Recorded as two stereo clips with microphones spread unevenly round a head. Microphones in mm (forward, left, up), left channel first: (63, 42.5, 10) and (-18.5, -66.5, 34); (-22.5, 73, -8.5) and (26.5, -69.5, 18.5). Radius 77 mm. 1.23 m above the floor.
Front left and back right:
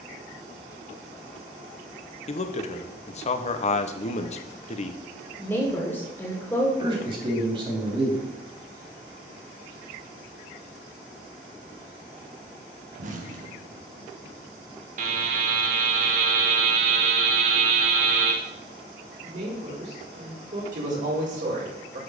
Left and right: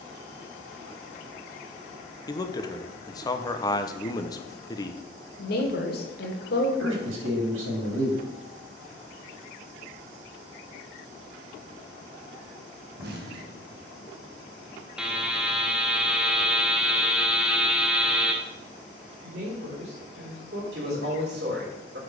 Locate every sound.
2.3 s a man speaking: 55° left, 0.7 m
5.4 s a woman speaking: 130° left, 1.8 m
6.8 s a man speaking: 70° right, 3 m
13.0 s an explosion: 95° right, 1.2 m
15.0 s a buzzer: 160° right, 1.1 m
19.2 s a woman speaking: 95° right, 4.5 m
20.7 s a man speaking: 95° right, 3.5 m